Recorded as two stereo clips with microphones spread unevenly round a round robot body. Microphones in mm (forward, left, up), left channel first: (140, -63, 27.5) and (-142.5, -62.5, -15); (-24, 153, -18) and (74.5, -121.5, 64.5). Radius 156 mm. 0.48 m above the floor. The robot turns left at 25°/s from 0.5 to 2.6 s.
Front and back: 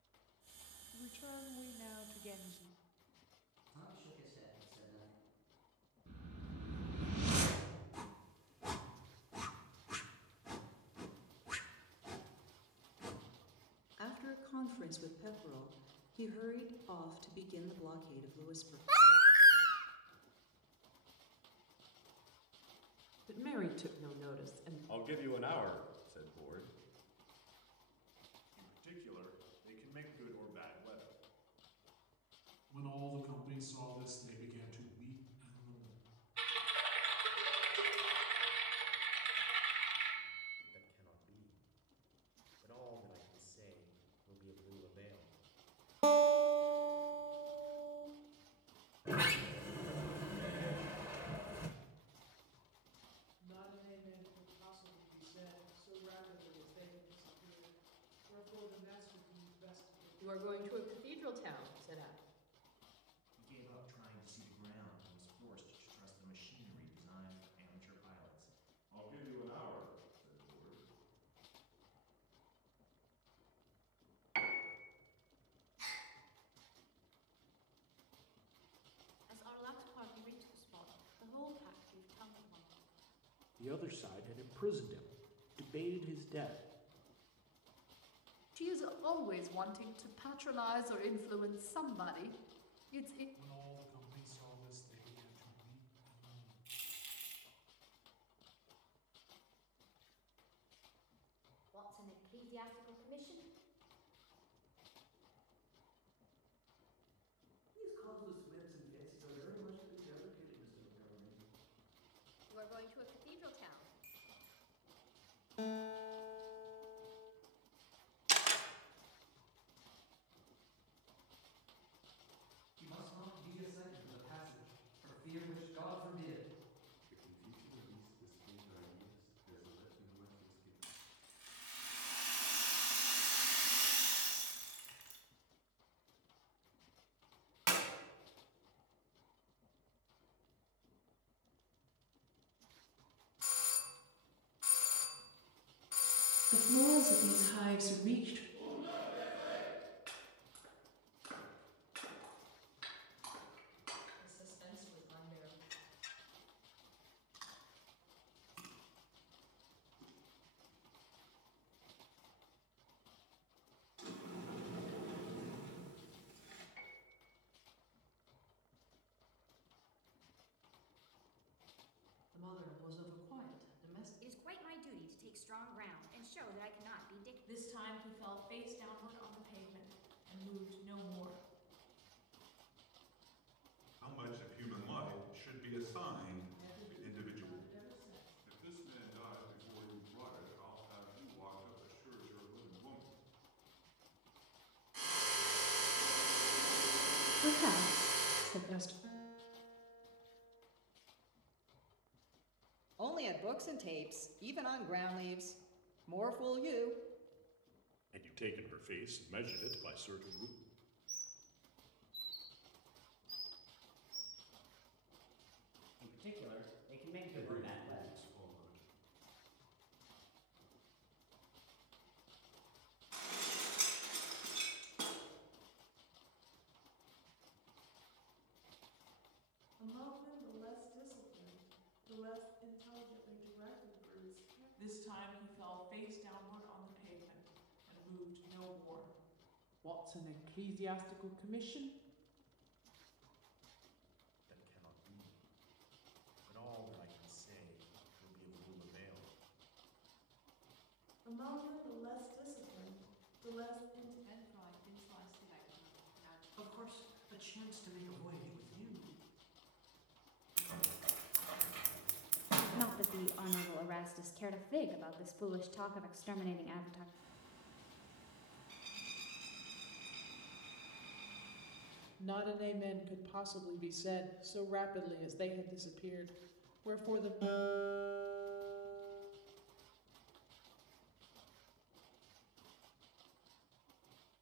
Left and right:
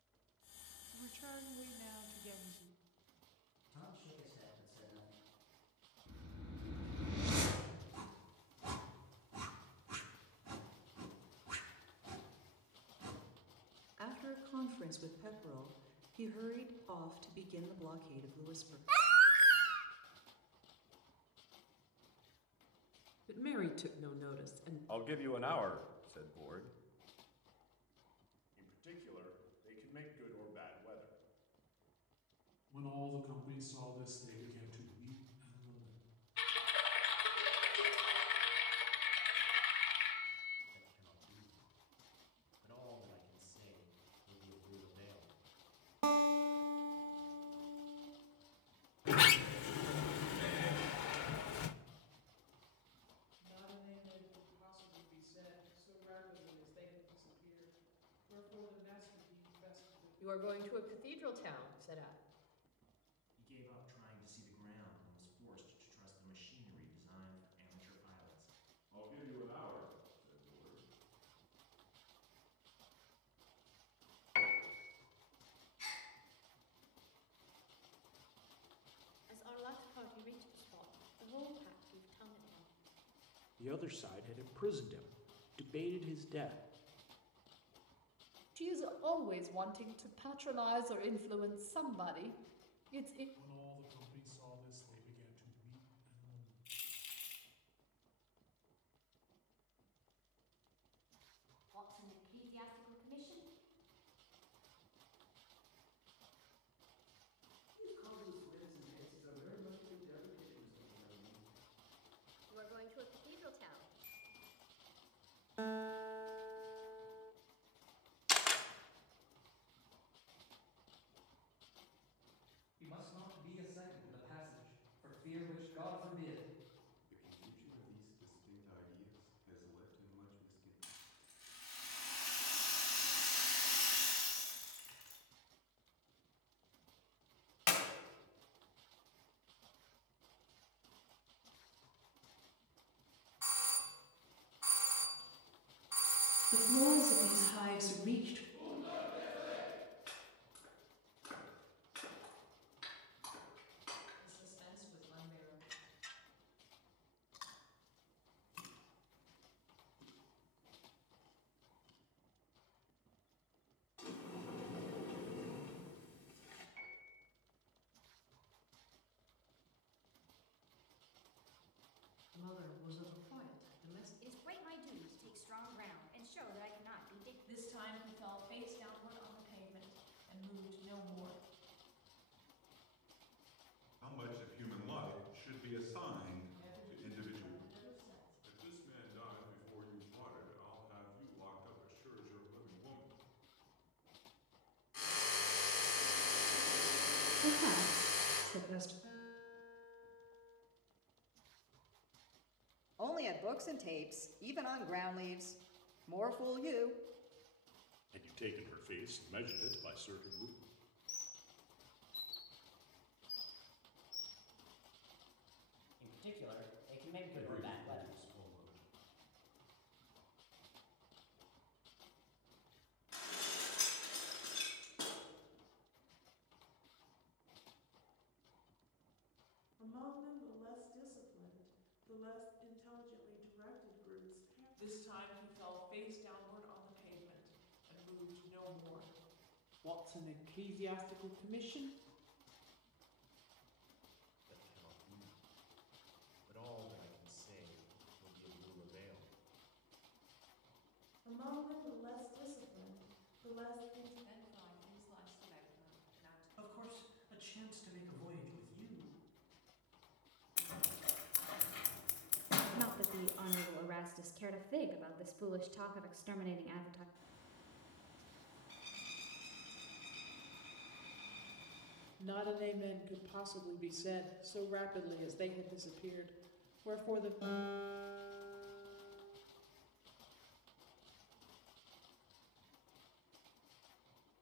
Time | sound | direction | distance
0.9 | a woman speaking | 65° right | 0.8 m
3.7 | a man speaking | 160° left | 4 m
6.1 | a whoosh | 115° right | 2.5 m
7.9 | a whoosh | 100° right | 1.0 m
14.0 | a woman speaking | 80° right | 1.5 m
18.9 | a baby crying | 110° right | 0.8 m
23.3 | a woman speaking | 100° left | 1.1 m
24.9 | a man speaking | 60° left | 0.7 m
28.6 | a man speaking | straight behind | 1.7 m
32.7 | a man speaking | 155° right | 4 m
36.4 | typing on a keyboard | 140° left | 1.5 m
40.7 | a man speaking | 110° right | 1.7 m
46.0 | a guitar | 110° right | 0.6 m
49.0 | a sliding door | 100° left | 0.5 m
53.4 | a woman speaking | 145° right | 6 m
60.2 | a woman speaking | 145° left | 1.4 m
63.4 | a man speaking | 130° right | 3.5 m
68.9 | a man speaking | 130° right | 4.5 m
74.3 | a piano | 145° left | 1.6 m
75.8 | a gasp | straight behind | 2.5 m
79.3 | a woman speaking | 160° left | 1.5 m
83.6 | a man speaking | 150° left | 0.7 m
88.6 | a woman speaking | 10° left | 0.8 m
93.3 | a man speaking | 140° right | 2.5 m
96.7 | keys jangling | 150° left | 2.5 m
101.7 | a woman speaking | 110° right | 1.7 m
107.8 | a man speaking | 145° right | 5 m
112.5 | a woman speaking | 20° right | 0.9 m
114.0 | a chime | 150° right | 5 m
115.6 | a guitar | 50° left | 0.5 m
118.3 | a camera shutter | 170° left | 0.8 m
122.8 | a man speaking | 155° right | 3.5 m
127.1 | a man speaking | 130° left | 4.5 m
130.8 | a rattle | 165° right | 3.5 m
137.7 | a clap | 140° left | 2 m
143.4 | a doorbell | 45° left | 1.2 m
146.5 | a woman speaking | 160° right | 5 m
148.5 | a shout | 125° right | 5.5 m
150.1 | chopping | 165° right | 6 m
154.2 | a woman speaking | 175° left | 6 m
155.6 | a squeak | 25° left | 0.6 m
157.3 | chewing | 145° left | 1.7 m
164.0 | a sliding door | 175° left | 1.5 m
166.8 | a piano | 130° right | 3.5 m
172.3 | a woman speaking | 175° left | 3.5 m
174.2 | a woman speaking | 135° right | 1.6 m
177.5 | a woman speaking | 135° right | 3.5 m
184.0 | a man speaking | 140° right | 3 m
186.5 | a woman speaking | 135° right | 6.5 m
188.4 | a man speaking | straight behind | 4 m
194.9 | a drill | 170° left | 3 m
197.4 | a woman speaking | 105° right | 0.9 m
199.0 | a guitar | 175° right | 5 m
203.0 | a woman speaking | 175° right | 0.7 m
208.1 | a man speaking | 150° right | 1.0 m
209.5 | a bird | 160° left | 3.5 m
216.0 | a man speaking | 125° left | 3.5 m
217.3 | a man speaking | 145° right | 5.5 m
223.1 | dishes clattering | 175° right | 3 m
229.8 | a woman speaking | 155° right | 6.5 m
234.8 | a woman speaking | straight behind | 3.5 m
239.8 | a woman speaking | 150° right | 1.0 m
244.5 | a man speaking | 140° right | 1.9 m
251.2 | a woman speaking | 145° right | 5.5 m
254.2 | a woman speaking | 165° right | 4 m
256.6 | a man speaking | 140° right | 4.5 m
260.6 | scissors | 160° left | 1.1 m
262.8 | a woman speaking | 100° right | 0.9 m
267.1 | a bird | 155° right | 3 m
272.2 | a woman speaking | 145° right | 1.2 m
277.4 | a guitar | 170° right | 6.5 m